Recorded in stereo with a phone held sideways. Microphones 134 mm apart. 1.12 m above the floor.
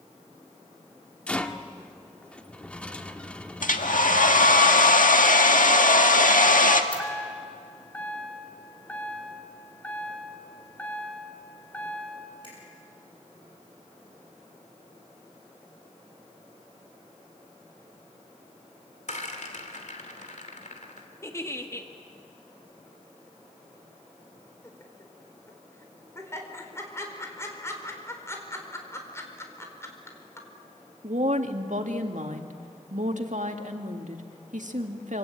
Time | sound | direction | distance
1.3 | a rattle | 10° left (ahead or behind) | 1.2 m
3.6 | a hair dryer | 85° left | 1.5 m
6.9 | a chime | 10° left (ahead or behind) | 3 m
12.4 | a finger snap | 40° left (ahead or behind) | 9 m
19.1 | a rattle | 65° left (ahead or behind) | 3 m
21.2 | a giggle | 20° left (ahead or behind) | 1.6 m
24.6 | laughter | 20° left (ahead or behind) | 4.5 m
31.0 | a woman speaking | 65° right (ahead or behind) | 2 m